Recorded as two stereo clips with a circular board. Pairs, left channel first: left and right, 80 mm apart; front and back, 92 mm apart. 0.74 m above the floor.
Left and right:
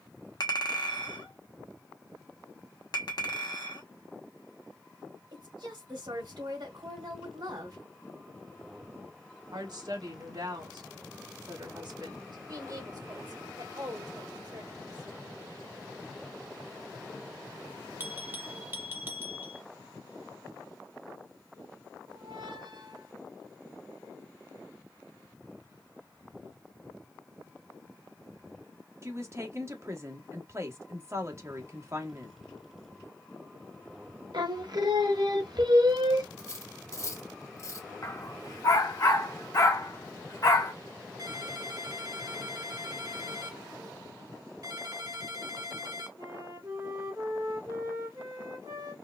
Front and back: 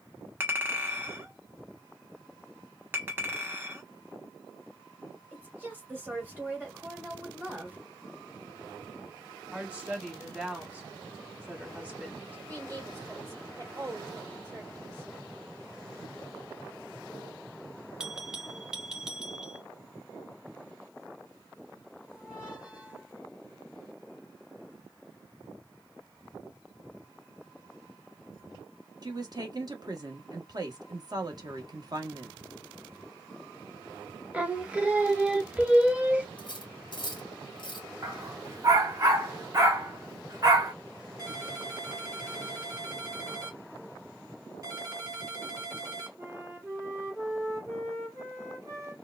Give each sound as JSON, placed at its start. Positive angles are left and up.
{"t": 0.4, "sound": "a clink", "azimuth_deg": 115, "distance_m": 1.0}
{"t": 5.3, "sound": "a woman speaking", "azimuth_deg": -110, "distance_m": 2.0}
{"t": 9.5, "sound": "a woman speaking", "azimuth_deg": -105, "distance_m": 2.0}
{"t": 12.5, "sound": "a woman speaking", "azimuth_deg": -125, "distance_m": 2.5}
{"t": 18.0, "sound": "a bell", "azimuth_deg": -105, "distance_m": 1.1}
{"t": 22.1, "sound": "a squeak", "azimuth_deg": -105, "distance_m": 2.5}
{"t": 29.0, "sound": "a woman speaking", "azimuth_deg": -140, "distance_m": 1.1}
{"t": 34.3, "sound": "singing", "azimuth_deg": -105, "distance_m": 1.0}
{"t": 36.4, "sound": "cutlery clinking", "azimuth_deg": 40, "distance_m": 0.8}
{"t": 38.0, "sound": "a dog barking", "azimuth_deg": 130, "distance_m": 1.2}
{"t": 41.2, "sound": "a ringtone", "azimuth_deg": -130, "distance_m": 1.8}
{"t": 46.2, "sound": "a flute", "azimuth_deg": -135, "distance_m": 2.0}